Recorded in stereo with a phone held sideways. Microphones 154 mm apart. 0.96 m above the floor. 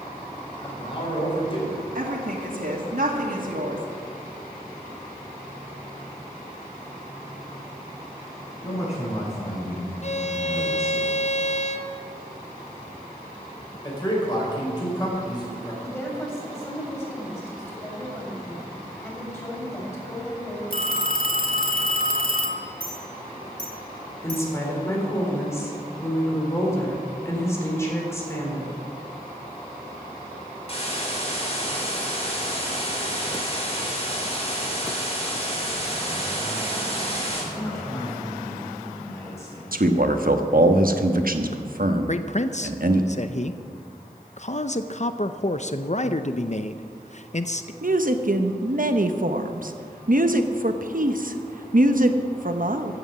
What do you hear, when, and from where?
0.6 s a man speaking: 35° left (ahead or behind), 5 m
1.9 s a woman speaking: 65° right (ahead or behind), 2 m
8.6 s a man speaking: 50° left (ahead or behind), 5.5 m
10.0 s a violin: 45° left (ahead or behind), 0.7 m
13.8 s a man speaking: 30° left (ahead or behind), 5 m
15.8 s a woman speaking: 15° left (ahead or behind), 6.5 m
20.7 s a phone ringing: 70° left (ahead or behind), 1.5 m
22.8 s a clink: 30° left (ahead or behind), 5.5 m
24.2 s a woman speaking: 15° left (ahead or behind), 4 m
30.7 s a hiss: 40° left (ahead or behind), 4.5 m
37.5 s a man speaking: 20° left (ahead or behind), 6 m
39.7 s a man speaking: 70° right (ahead or behind), 1.2 m
42.1 s a man speaking: 50° left (ahead or behind), 0.6 m
47.8 s a woman speaking: 65° right (ahead or behind), 1.0 m